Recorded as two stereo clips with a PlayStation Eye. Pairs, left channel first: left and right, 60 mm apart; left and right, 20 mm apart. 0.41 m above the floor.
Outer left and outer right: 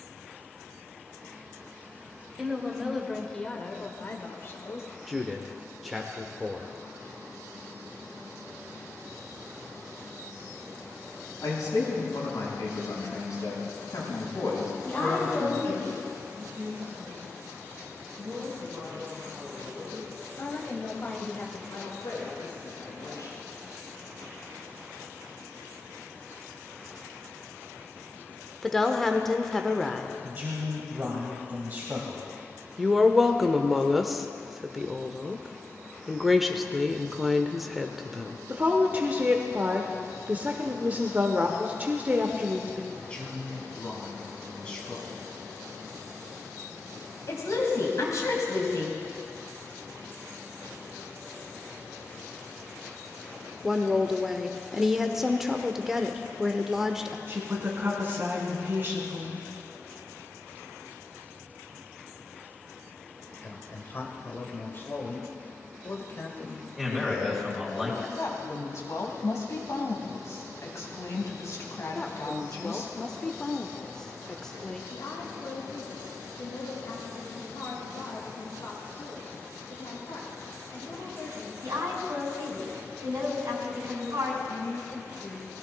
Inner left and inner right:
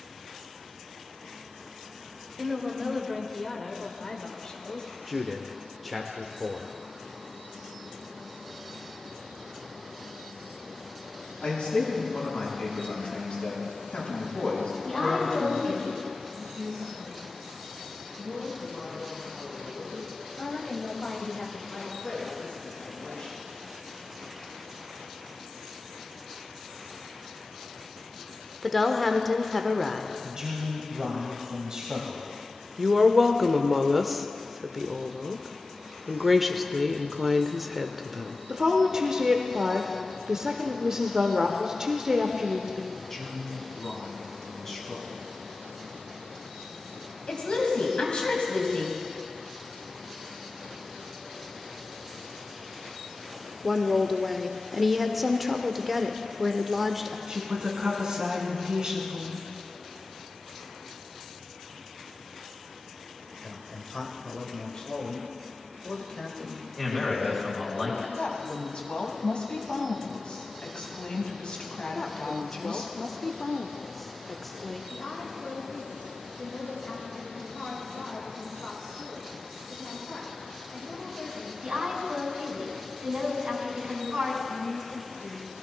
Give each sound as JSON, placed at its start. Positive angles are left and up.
{"t": 2.4, "sound": "a woman speaking", "side_deg": -10, "distance_m": 1.7}
{"t": 5.1, "sound": "a man speaking", "side_deg": 0, "distance_m": 0.9}
{"t": 11.4, "sound": "a man speaking", "side_deg": 75, "distance_m": 5.0}
{"t": 14.8, "sound": "a woman speaking", "side_deg": 30, "distance_m": 4.0}
{"t": 16.4, "sound": "a woman speaking", "side_deg": -25, "distance_m": 5.5}
{"t": 20.4, "sound": "a woman speaking", "side_deg": 40, "distance_m": 2.0}
{"t": 21.7, "sound": "a man speaking", "side_deg": 65, "distance_m": 5.5}
{"t": 28.6, "sound": "a woman speaking", "side_deg": 5, "distance_m": 0.9}
{"t": 30.2, "sound": "a man speaking", "side_deg": -35, "distance_m": 1.7}
{"t": 32.8, "sound": "a woman speaking", "side_deg": -5, "distance_m": 0.9}
{"t": 38.5, "sound": "a woman speaking", "side_deg": -30, "distance_m": 0.8}
{"t": 43.0, "sound": "a man speaking", "side_deg": 20, "distance_m": 3.5}
{"t": 47.3, "sound": "a woman speaking", "side_deg": 60, "distance_m": 3.0}
{"t": 53.6, "sound": "a woman speaking", "side_deg": -5, "distance_m": 0.8}
{"t": 57.3, "sound": "a woman speaking", "side_deg": -35, "distance_m": 3.5}
{"t": 63.4, "sound": "a man speaking", "side_deg": 40, "distance_m": 1.9}
{"t": 66.8, "sound": "a man speaking", "side_deg": 5, "distance_m": 4.0}
{"t": 68.2, "sound": "a woman speaking", "side_deg": 55, "distance_m": 2.5}
{"t": 72.0, "sound": "a woman speaking", "side_deg": 10, "distance_m": 0.8}
{"t": 74.9, "sound": "a woman speaking", "side_deg": 75, "distance_m": 5.0}
{"t": 81.6, "sound": "a woman speaking", "side_deg": -70, "distance_m": 3.0}
{"t": 84.4, "sound": "a woman speaking", "side_deg": 50, "distance_m": 1.6}